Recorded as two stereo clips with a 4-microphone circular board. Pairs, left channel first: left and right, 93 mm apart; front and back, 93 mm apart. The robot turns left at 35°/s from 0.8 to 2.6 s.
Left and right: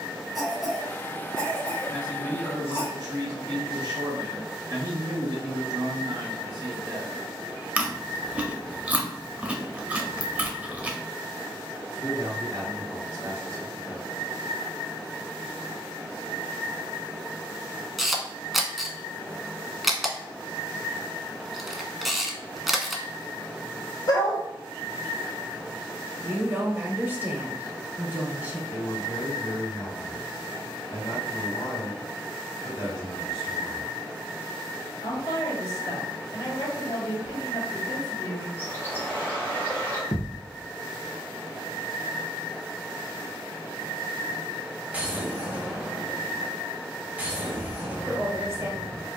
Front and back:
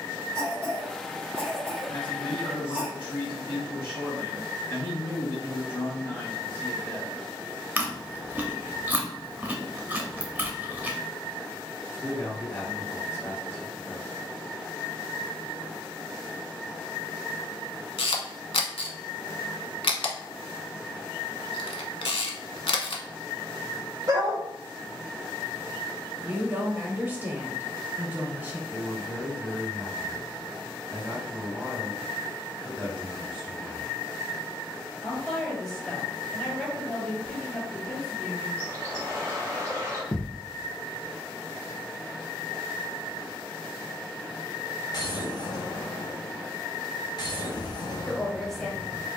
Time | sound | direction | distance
0.3 | a cough | 175° right | 1.4 m
1.9 | a man speaking | 30° right | 2 m
7.8 | chewing | 140° right | 0.6 m
11.9 | a man speaking | 45° right | 2.0 m
18.0 | a camera shutter | straight ahead | 0.7 m
24.1 | a dog barking | 130° left | 1.5 m
26.2 | a woman speaking | 130° right | 0.9 m
28.7 | a man speaking | 95° left | 2 m
35.0 | a woman speaking | 80° left | 1.9 m
38.6 | a bird | 150° left | 1.3 m
40.1 | a thud | 70° left | 1.0 m
44.9 | an explosion | 20° right | 0.8 m
48.0 | a woman speaking | 85° right | 0.9 m